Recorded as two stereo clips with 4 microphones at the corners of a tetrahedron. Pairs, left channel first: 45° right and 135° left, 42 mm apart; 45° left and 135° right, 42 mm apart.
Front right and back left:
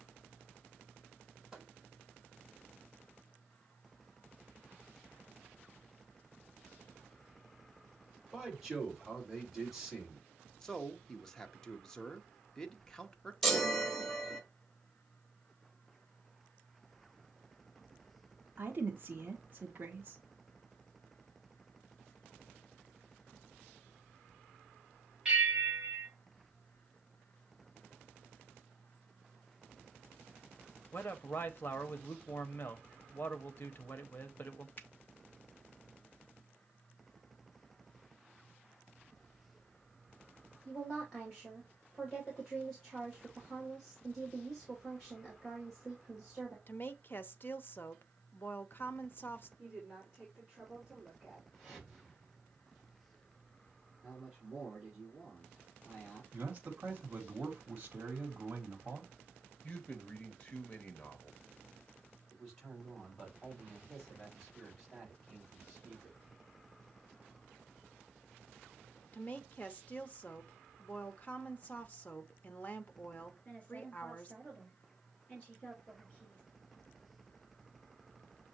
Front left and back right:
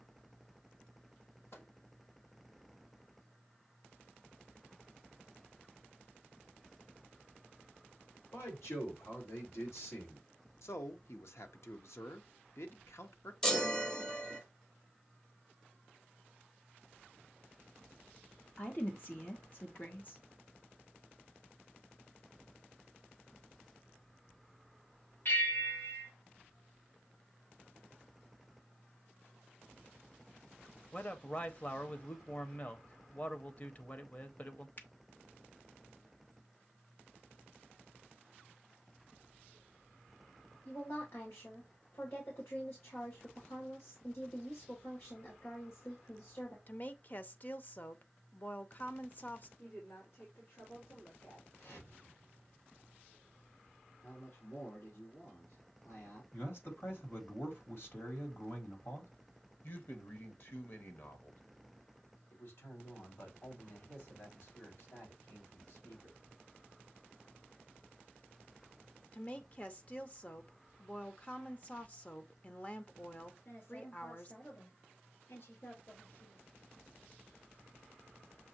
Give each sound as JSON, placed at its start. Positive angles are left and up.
{"t": 1.5, "sound": "a microwave", "azimuth_deg": 50, "distance_m": 1.9}
{"t": 8.3, "sound": "a man speaking", "azimuth_deg": 50, "distance_m": 3.5}
{"t": 10.6, "sound": "a man speaking", "azimuth_deg": 35, "distance_m": 0.7}
{"t": 13.4, "sound": "a chime", "azimuth_deg": 25, "distance_m": 1.1}
{"t": 18.6, "sound": "a woman speaking", "azimuth_deg": 90, "distance_m": 1.0}
{"t": 25.2, "sound": "a bell", "azimuth_deg": 60, "distance_m": 1.5}
{"t": 30.9, "sound": "a man speaking", "azimuth_deg": -5, "distance_m": 0.7}
{"t": 34.8, "sound": "a finger snap", "azimuth_deg": 5, "distance_m": 0.6}
{"t": 40.6, "sound": "a woman speaking", "azimuth_deg": 35, "distance_m": 1.9}
{"t": 46.7, "sound": "a woman speaking", "azimuth_deg": 0, "distance_m": 0.6}
{"t": 49.6, "sound": "a woman speaking", "azimuth_deg": 40, "distance_m": 2.5}
{"t": 51.5, "sound": "a whoosh", "azimuth_deg": 40, "distance_m": 4.5}
{"t": 54.0, "sound": "a man speaking", "azimuth_deg": 50, "distance_m": 3.5}
{"t": 56.3, "sound": "a man speaking", "azimuth_deg": 80, "distance_m": 1.9}
{"t": 59.6, "sound": "a man speaking", "azimuth_deg": 15, "distance_m": 1.2}
{"t": 62.3, "sound": "a man speaking", "azimuth_deg": 30, "distance_m": 3.5}
{"t": 69.1, "sound": "a woman speaking", "azimuth_deg": 5, "distance_m": 0.6}
{"t": 73.5, "sound": "a woman speaking", "azimuth_deg": 20, "distance_m": 4.5}